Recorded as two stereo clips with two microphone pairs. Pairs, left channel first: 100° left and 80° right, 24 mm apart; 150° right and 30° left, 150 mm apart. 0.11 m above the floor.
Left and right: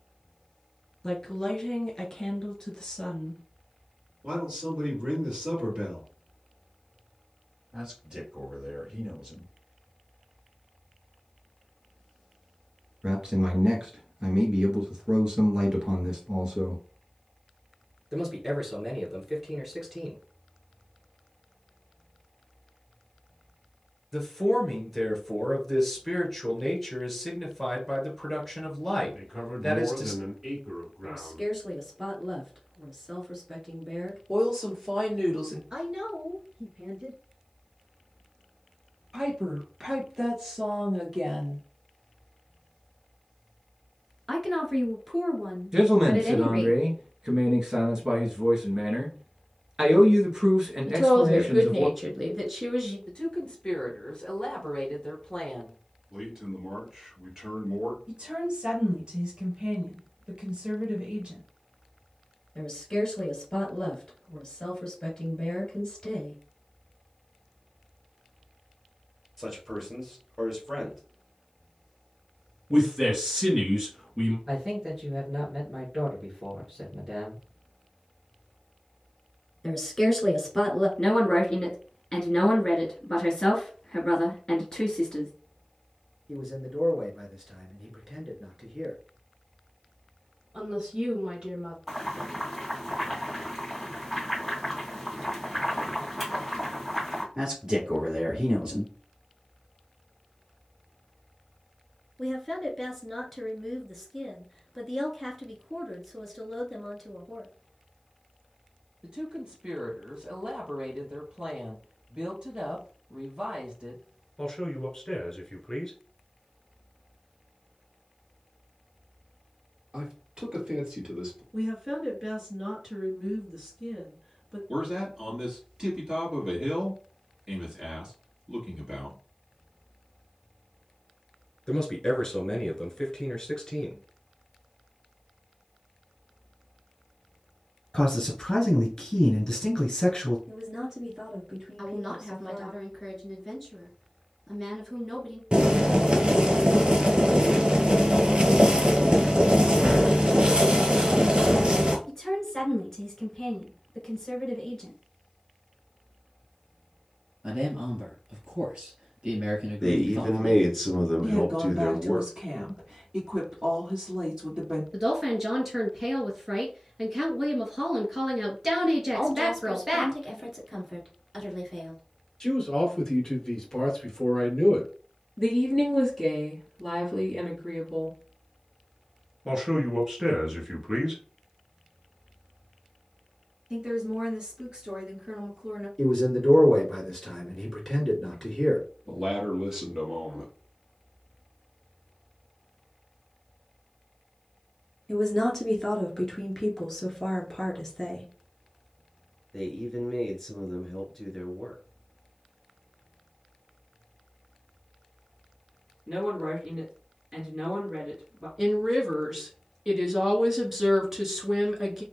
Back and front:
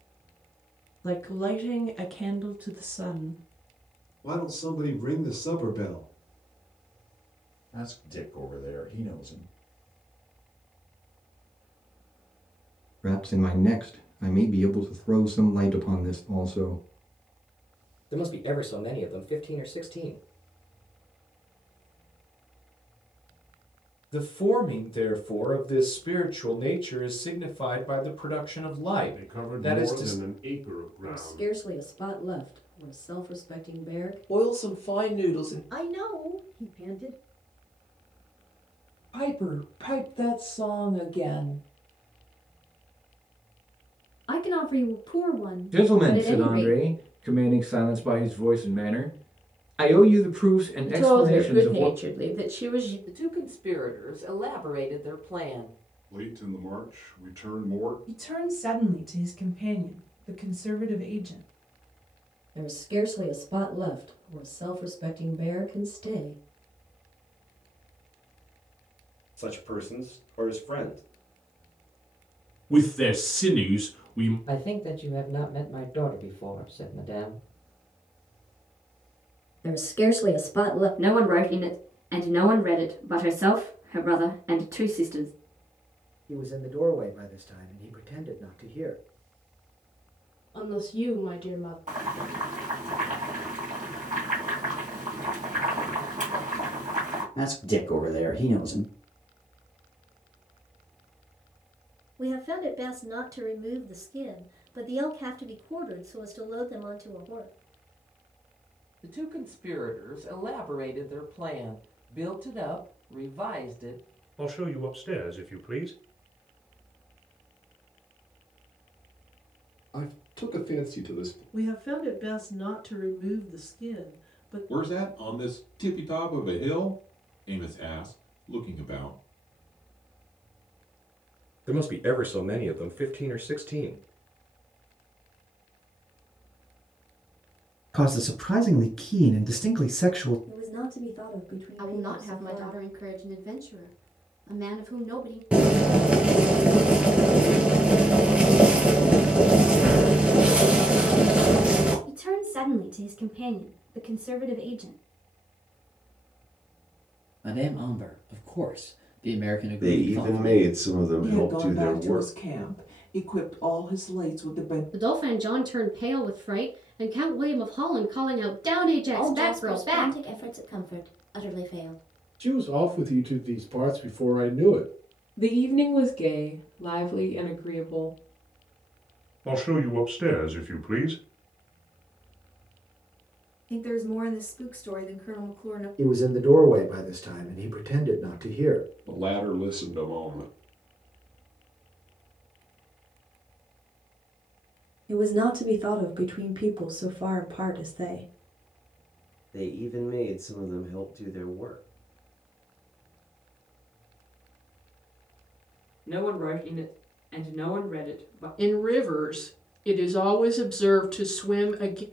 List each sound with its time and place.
1.0 s a woman speaking: 160° left, 1.5 m; by 3.4 s 75° left, 1.5 m
4.2 s a man speaking: 105° right, 2.5 m
7.7 s a man speaking: 105° right, 2.5 m
13.0 s a man speaking: 70° right, 1.3 m
18.1 s a man speaking: 140° right, 1.6 m
24.1 s a man speaking: 160° right, 1.6 m
29.1 s a man speaking: 5° right, 2 m
31.0 s a woman speaking: 140° right, 1.4 m
34.3 s a woman speaking: 130° right, 2 m
35.7 s a woman speaking: 60° right, 1.4 m
39.1 s a woman speaking: 125° right, 1.8 m
44.3 s a woman speaking: 150° right, 1.2 m
45.7 s a man speaking: 50° right, 1.3 m
50.9 s a woman speaking: 5° right, 1.1 m
53.1 s a woman speaking: 70° left, 1.2 m
56.1 s a man speaking: 25° right, 2 m
58.1 s a woman speaking: 60° right, 1.8 m
62.5 s a woman speaking: 45° left, 2.0 m
69.4 s a man speaking: 150° right, 1.8 m
72.7 s a man speaking: 60° right, 1.5 m
74.5 s a man speaking: 150° right, 1.8 m
79.6 s a woman speaking: 175° left, 1.2 m
81.0 s a woman speaking: 85° left, 1.8 m
86.3 s a man speaking: 25° right, 1.2 m
90.5 s a woman speaking: 110° right, 2.5 m
91.9 s boiling: 15° left, 1.7 m
97.3 s a man speaking: 115° right, 2.5 m
102.2 s a woman speaking: 10° left, 1.1 m
109.0 s a woman speaking: 45° right, 1.8 m
114.4 s a man speaking: 120° left, 1.1 m
119.9 s a man speaking: 105° right, 2 m
121.5 s a woman speaking: 65° right, 1.7 m
124.7 s a man speaking: 110° right, 2 m
131.7 s a man speaking: 90° left, 1.2 m
137.9 s a man speaking: 125° left, 1.2 m
140.5 s a woman speaking: 125° right, 1.3 m
141.8 s a woman speaking: 5° left, 1.5 m
145.5 s boiling: 50° right, 0.8 m
152.1 s a woman speaking: 100° left, 1.4 m
157.4 s a man speaking: 40° right, 1.9 m
159.8 s a man speaking: 30° left, 1.2 m
161.2 s a woman speaking: 120° right, 1.9 m
164.9 s a woman speaking: 10° right, 1.4 m
169.1 s a woman speaking: 140° right, 1.5 m
172.4 s a man speaking: 45° left, 1.6 m
175.4 s a woman speaking: 165° right, 2 m
179.4 s a man speaking: 50° right, 1.2 m
183.7 s a woman speaking: 75° right, 1.7 m
186.0 s a man speaking: 25° left, 1.8 m
189.1 s a man speaking: 15° right, 1.7 m
195.1 s a woman speaking: 40° left, 1.3 m
199.5 s a man speaking: 170° left, 1.4 m
206.1 s a woman speaking: 75° right, 1.8 m
208.6 s a woman speaking: 75° right, 1.0 m